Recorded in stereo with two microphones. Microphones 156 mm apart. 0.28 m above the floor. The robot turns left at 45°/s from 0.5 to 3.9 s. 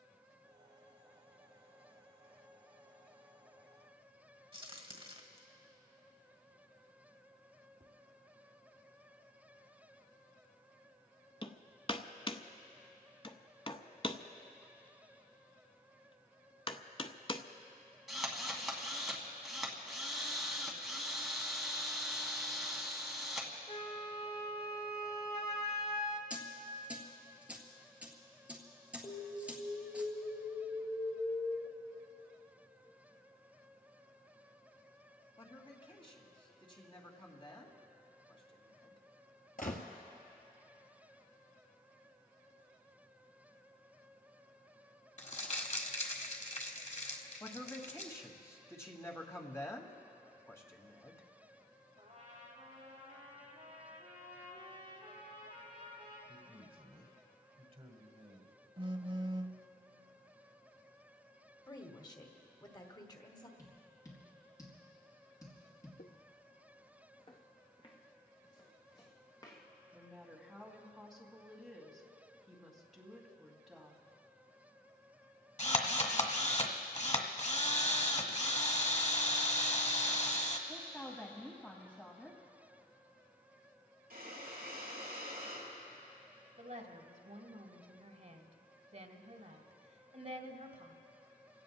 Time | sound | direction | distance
4.5 | a crack | 30° right (ahead or behind) | 1.7 m
7.8 | tapping | 45° right (ahead or behind) | 1.5 m
11.4 | hammering | 35° left (ahead or behind) | 0.6 m
18.1 | a drill | centre (ahead or behind) | 2.0 m
23.7 | a flute | 45° left (ahead or behind) | 1.5 m
26.3 | a dropped coin | 10° right (ahead or behind) | 1.7 m
29.0 | an alarm | 15° left (ahead or behind) | 1.2 m
35.4 | a man speaking | 30° left (ahead or behind) | 2 m
39.6 | a gunshot | 60° left (ahead or behind) | 1.7 m
45.2 | crumpling | 50° left (ahead or behind) | 1.4 m
47.4 | a man speaking | 20° left (ahead or behind) | 1.5 m
52.0 | a trumpet | 45° right (ahead or behind) | 4.5 m
56.3 | a man speaking | 35° right (ahead or behind) | 1.6 m
58.8 | a phone buzzing | 30° right (ahead or behind) | 0.5 m
61.7 | a woman speaking | 25° left (ahead or behind) | 1.2 m
63.6 | tapping | 20° left (ahead or behind) | 4 m
66.0 | footsteps | 65° left (ahead or behind) | 0.6 m
69.9 | a woman speaking | centre (ahead or behind) | 2.5 m
75.6 | a drill | 45° left (ahead or behind) | 1.3 m
80.7 | a woman speaking | 10° left (ahead or behind) | 1.3 m
84.1 | breathing | 70° right (ahead or behind) | 4 m
86.6 | a woman speaking | 50° right (ahead or behind) | 1.2 m